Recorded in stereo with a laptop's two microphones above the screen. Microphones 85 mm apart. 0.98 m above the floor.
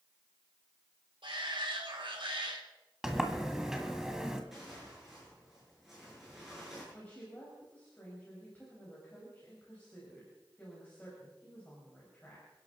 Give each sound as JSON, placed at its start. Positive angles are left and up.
{"t": 1.2, "sound": "a shout", "side_deg": -75, "distance_m": 3.5}
{"t": 3.0, "sound": "a sliding door", "side_deg": -5, "distance_m": 1.5}
{"t": 4.5, "sound": "tearing paper", "side_deg": -5, "distance_m": 8.5}
{"t": 6.9, "sound": "a woman speaking", "side_deg": 20, "distance_m": 4.5}